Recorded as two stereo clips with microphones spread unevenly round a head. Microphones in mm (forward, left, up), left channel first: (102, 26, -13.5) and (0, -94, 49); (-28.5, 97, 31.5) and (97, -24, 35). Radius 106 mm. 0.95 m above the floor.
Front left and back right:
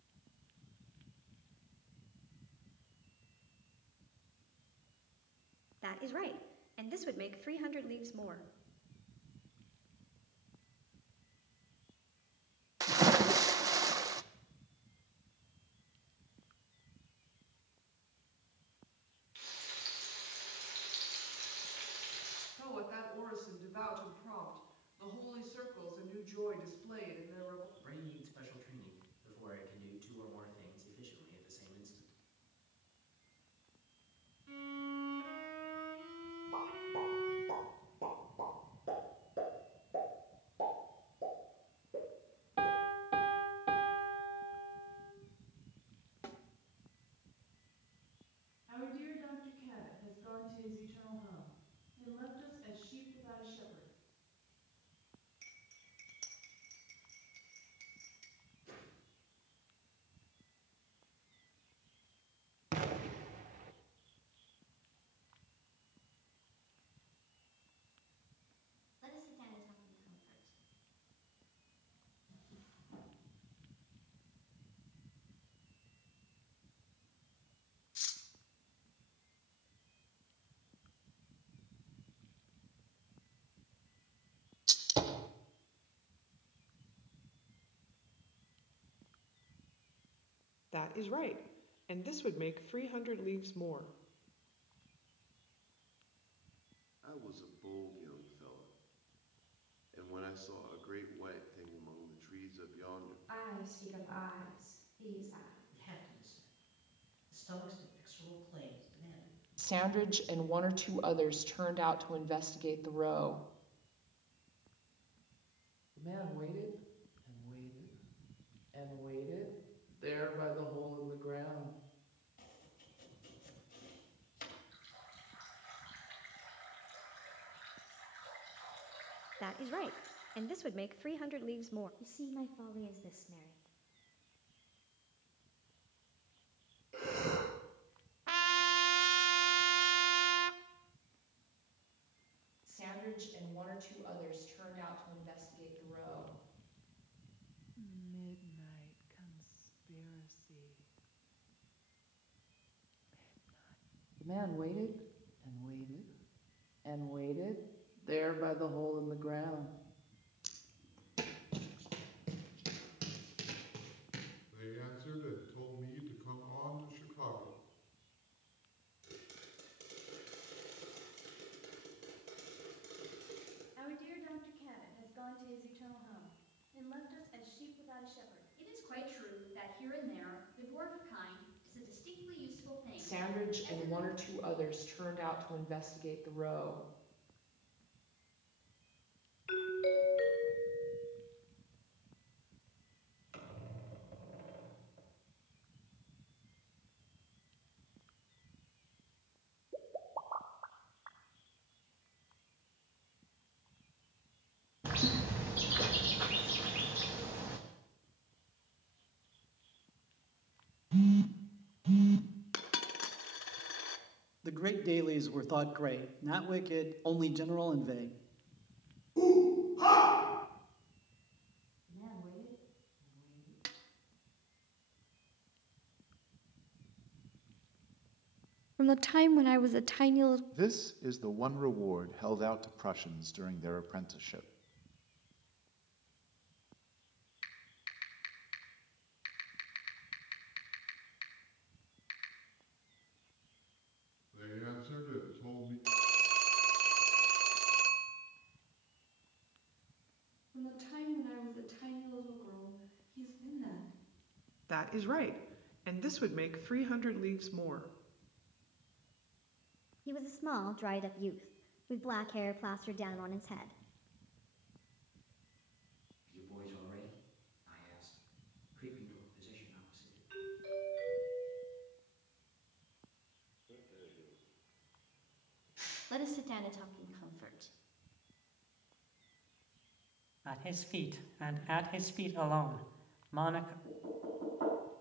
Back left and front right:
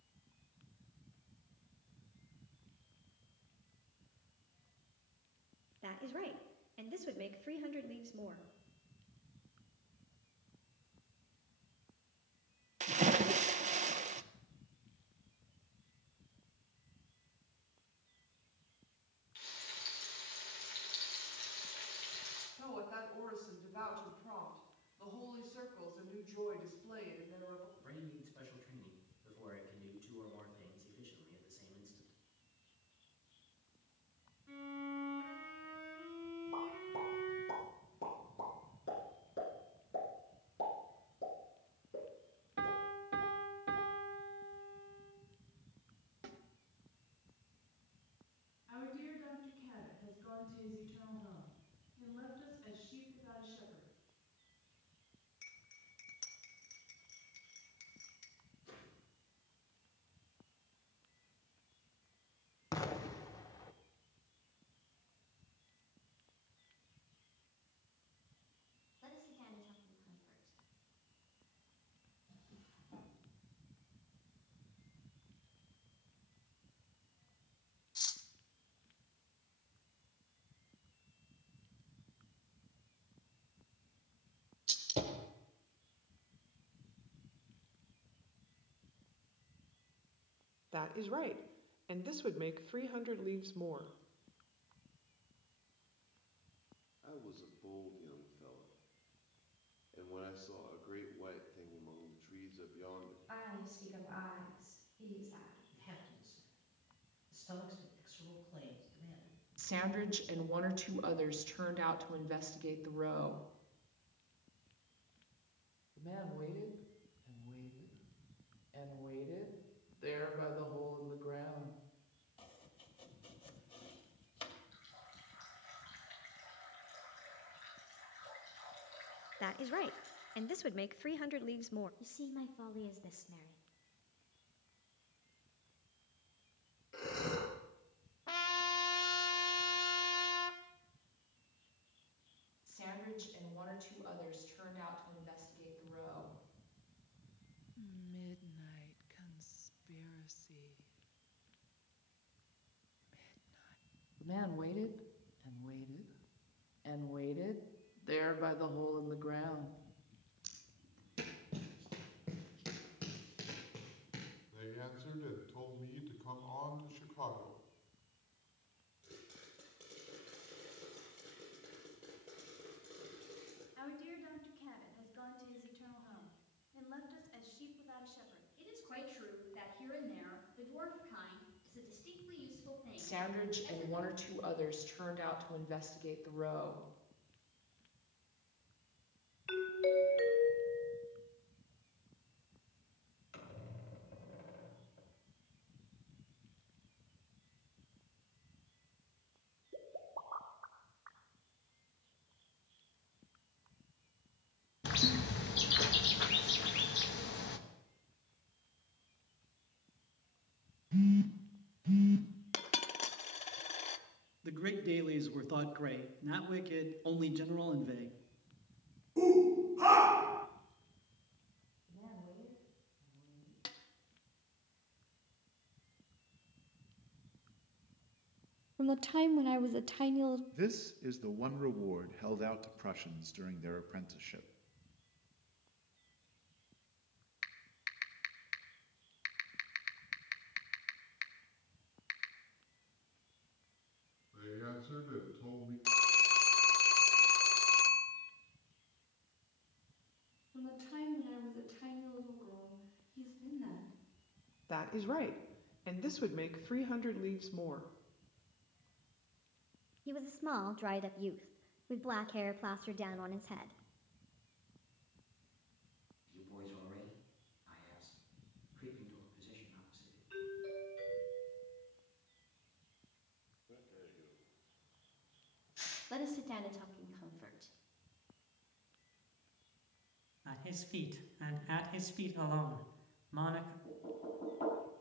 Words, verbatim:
That is right, and this would make three hundred leaves more. How with that orison devout and prompt, the holy circles a new joy displayed in their revel- Brain needs special training before it can do two or more things efficiently at the same instant. Our dear Doctor Cat has gone to his eternal home. He left us as sheep without a shepherd. Let us sit down and talk in comfort. That is right, and this would make three hundred leaves more. I was a bold young fellow, and when I saw a great white thing among the trees of yonder... I speak of eyes. These eyes. We have to listen. The Stoics make external claims that demand it. Sandridge and one or two others turned out to investigate the row. The man waited and waited and waited there by the hole in the ground. That is right, and this would make three hundred leaves more. You see, my folly is this, Mary. Sandridge and one or two others turned out to investigate the row. Midnight conspiracy. Midnight. The man waited and waited and waited there by the hole in the ground. They answered and told me to come on to Chicago. Our dear Doctor Cabot has gone to his eternal home and left us as sheep without a shepherd. It is quite true that here and there, the dwarf kind is a distinctly useful thing. Sandridge and one or two others turned out to investigate the row. The great dailies were thought great, not wicked, only general and vague. Ooh, ha! The man waited and waited. From the time when I was a tiny little... This is the one reward held out to Prussians during their apprenticeship. They answered and told me... From the time when I was a tiny little girl, he's been that. That is right, and this would make three hundred leaves more. He was a small, dried-up youth, with black hair plastered down on his head. You boys all ready? I asked, creeping to a position opposite him. Let us sit down and talk in comfort. At his feet, and at his feet alone, Monica...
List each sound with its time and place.
5.8 s a woman speaking: 100° right, 1.6 m
12.8 s a splash: 45° right, 0.6 m
19.4 s frying: straight behind, 3.5 m
22.6 s a woman speaking: 155° right, 7 m
27.8 s a man speaking: 145° right, 9 m
34.5 s a violin: 125° right, 3.5 m
36.5 s a pop: straight behind, 8 m
42.6 s a piano: 65° right, 1.5 m
46.2 s a snare drum: 35° right, 1.2 m
48.7 s a woman speaking: 165° left, 8 m
55.4 s cutlery clinking: 170° left, 1.4 m
58.6 s a whoosh: straight behind, 7.5 m
62.7 s an explosion: 175° right, 1.0 m
69.0 s a woman speaking: 150° right, 8.5 m
72.3 s a drawer: 155° right, 8 m
78.0 s cutlery clinking: 70° left, 0.8 m
84.7 s a gunshot: 95° right, 0.8 m
90.7 s a woman speaking: 15° left, 1.0 m
97.0 s a man speaking: 160° right, 1.9 m
103.3 s a woman speaking: 135° right, 7 m
105.7 s a man speaking: 150° right, 8 m
109.6 s a woman speaking: 65° right, 1.3 m
116.0 s a woman speaking: straight behind, 3.5 m
122.4 s chopping: 80° left, 2.5 m
124.7 s a running tap: 170° right, 9 m
129.4 s a woman speaking: 130° left, 0.5 m
132.0 s a woman speaking: 125° left, 0.9 m
136.9 s breathing: 175° left, 5 m
138.3 s a trumpet: 155° right, 0.6 m
142.7 s a woman speaking: 170° left, 6.5 m
147.8 s whispering: 120° left, 0.6 m
154.2 s a woman speaking: 150° left, 1.2 m
160.4 s footsteps: 55° right, 1.9 m; by 164.3 s 155° right, 4 m
164.5 s a man speaking: 85° left, 3.5 m
169.0 s a pop: 130° right, 6.5 m
173.8 s a woman speaking: 165° left, 5.5 m
178.6 s a woman speaking: 170° right, 7.5 m
183.0 s a woman speaking: 140° left, 3 m
189.5 s a doorbell: 90° left, 3.5 m
193.3 s a squeak: 175° right, 2.5 m
199.7 s a pop: 70° right, 1.7 m
204.8 s a bird: 140° left, 1.3 m
210.9 s a phone buzzing: 70° right, 1.1 m
212.5 s a dropped coin: 85° left, 0.8 m
214.4 s a man speaking: 55° right, 1.3 m
219.2 s a shout: 25° left, 1.2 m
221.9 s a woman speaking: 160° right, 5.5 m
223.7 s a snare drum: 170° right, 0.9 m
228.8 s a woman speaking: 100° right, 0.5 m
230.5 s a man speaking: 55° right, 0.9 m
237.4 s typing on a keyboard: 105° left, 1.0 m
244.3 s a man speaking: 175° left, 10 m
245.8 s a phone ringing: 170° left, 0.6 m
250.5 s a woman speaking: 170° right, 9 m
254.7 s a woman speaking: 160° right, 1.2 m
260.1 s a woman speaking: 30° left, 0.7 m
266.3 s a man speaking: 175° left, 7.5 m
270.3 s a doorbell: 155° right, 9 m
273.7 s a rattle: 145° left, 3 m
276.1 s a woman speaking: 135° right, 2 m
280.4 s a man speaking: 45° right, 1.8 m
283.8 s knocking: 165° right, 7 m